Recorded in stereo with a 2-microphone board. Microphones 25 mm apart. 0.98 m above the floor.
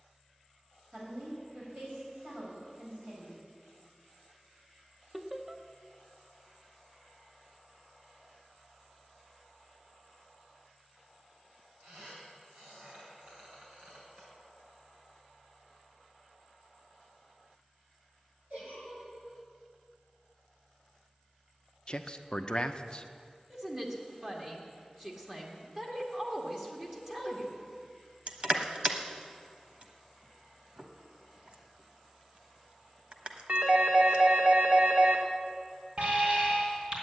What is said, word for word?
Suddenly, her face settled and steadied. Checks or drafts? Isn't it funny? She exclaimed, that I always forget to tell you.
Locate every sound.
0.9 s a woman speaking: 75° right (ahead or behind), 5.5 m
5.1 s laughter: 10° right (ahead or behind), 0.8 m
11.8 s a squeak: 85° right, 4.5 m
18.5 s a giggle: 75° right (ahead or behind), 4.5 m
21.9 s a man speaking: 35° left (ahead or behind), 0.6 m
23.5 s a woman speaking: 25° right (ahead or behind), 1.8 m
28.3 s crushing: 45° right (ahead or behind), 1.0 m
33.5 s a phone ringing: 80° right, 1.6 m
36.0 s an alarm: 45° right (ahead or behind), 3.5 m